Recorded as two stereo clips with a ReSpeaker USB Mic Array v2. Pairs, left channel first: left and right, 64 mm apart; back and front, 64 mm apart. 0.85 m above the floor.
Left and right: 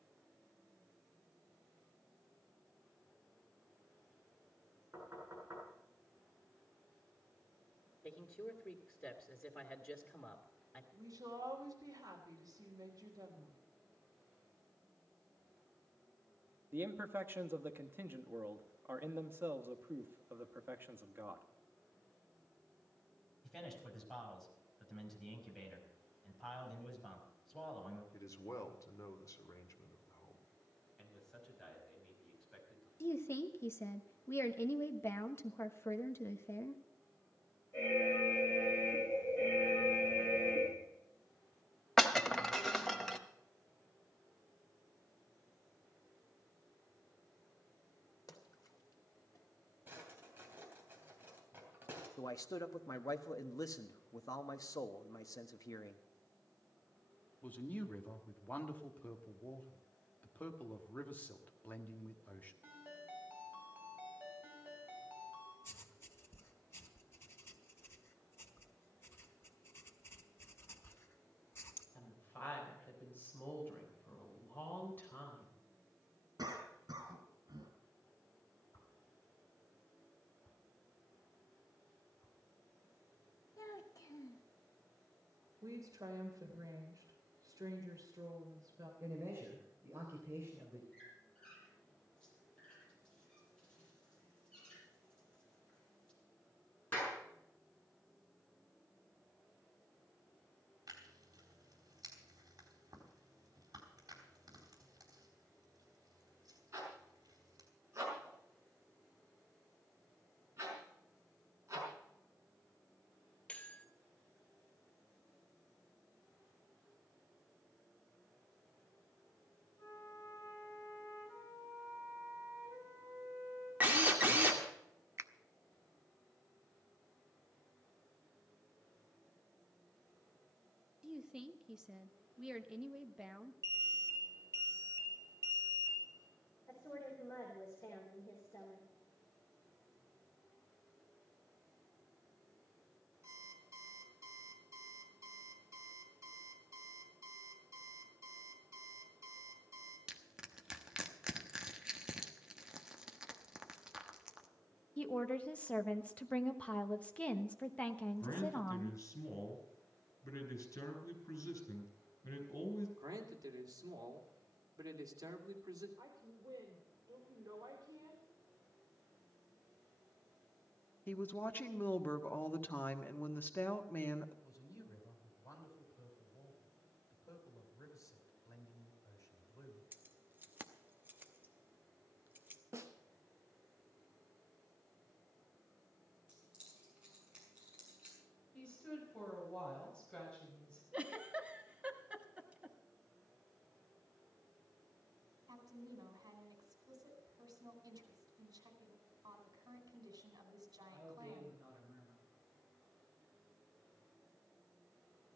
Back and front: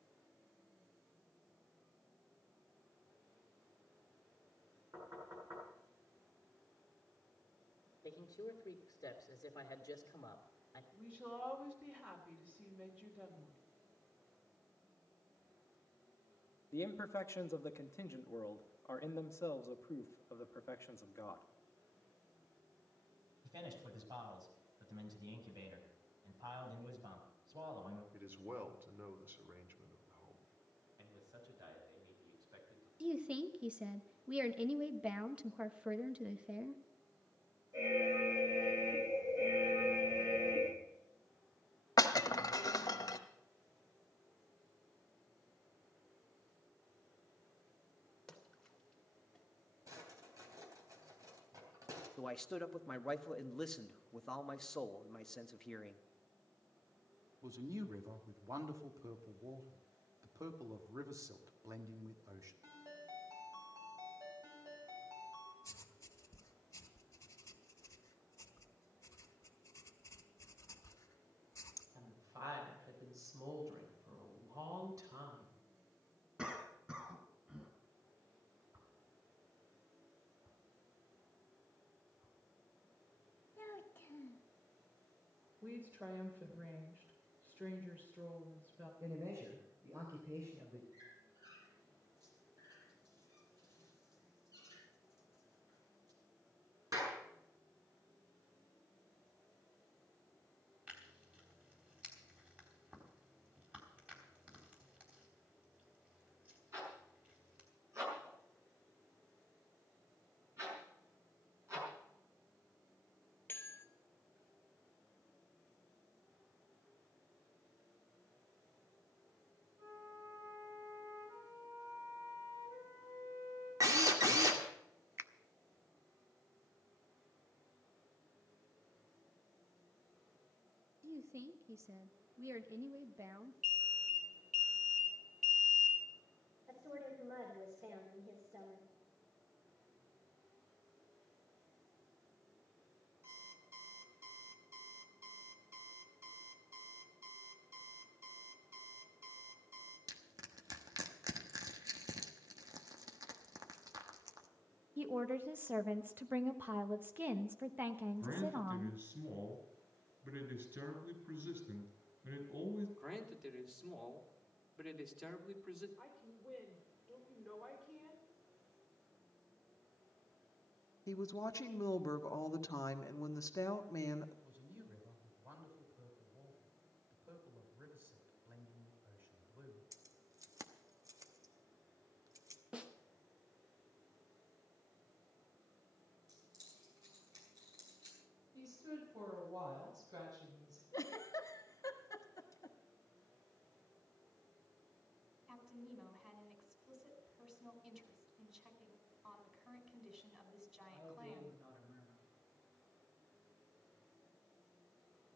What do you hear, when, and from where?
4.9 s knocking: 35° right, 8 m
8.0 s a man speaking: 150° left, 2 m
10.9 s a woman speaking: 65° right, 3.5 m
16.7 s a man speaking: 140° right, 1.2 m
23.4 s a man speaking: 5° left, 5 m
28.1 s a man speaking: 55° left, 2 m
31.0 s a man speaking: 10° left, 5.5 m
33.0 s a woman speaking: 65° left, 1.1 m
37.7 s an alarm: 25° left, 9.5 m
42.0 s breaking glass: 175° left, 1.2 m
48.3 s a splash: 100° left, 2 m
49.9 s a drawer: 30° right, 3 m
52.2 s a man speaking: 100° left, 1.2 m
57.4 s a man speaking: 30° left, 1.7 m
62.6 s a ringtone: 30° right, 4 m
65.6 s writing: 145° left, 1.8 m
72.0 s a woman speaking: 30° left, 4 m
76.4 s a cough: 75° right, 6 m
78.7 s a whoosh: 45° left, 5 m
83.6 s a child speaking: 125° left, 1.0 m
85.6 s a woman speaking: 60° right, 2.5 m
89.0 s a man speaking: 40° right, 3.5 m
90.9 s a squeak: 15° left, 7 m
96.9 s a clap: 25° left, 7 m
100.9 s tearing paper: 65° right, 4 m
106.7 s a zipper: 45° right, 6 m
113.5 s a bell: 150° left, 0.9 m
119.8 s a flute: 35° left, 10 m
123.8 s a drill: 25° right, 2.5 m
125.2 s a finger snap: 50° right, 0.5 m
131.0 s a woman speaking: 15° right, 1.0 m
133.6 s an alarm: 95° right, 2.0 m
136.7 s a woman speaking: 40° left, 3.5 m
143.2 s an alarm clock: 50° right, 2 m
150.1 s crushing: 10° right, 1.3 m
155.0 s a woman speaking: 35° left, 1.1 m
158.2 s a man speaking: 55° left, 5 m
163.0 s a man speaking: 80° right, 2.5 m
166.0 s a woman speaking: 80° right, 3 m
171.1 s a woman speaking: 150° left, 1.3 m
174.4 s a man speaking: 55° left, 4 m
179.9 s keys jangling: 30° right, 1.0 m
182.7 s a snare drum: 70° right, 1.4 m
186.3 s keys jangling: 15° right, 6.5 m
188.5 s a woman speaking: 15° left, 5.5 m
190.9 s a giggle: 160° right, 1.3 m
195.5 s a woman speaking: 80° right, 4 m
200.9 s a man speaking: 25° right, 9.5 m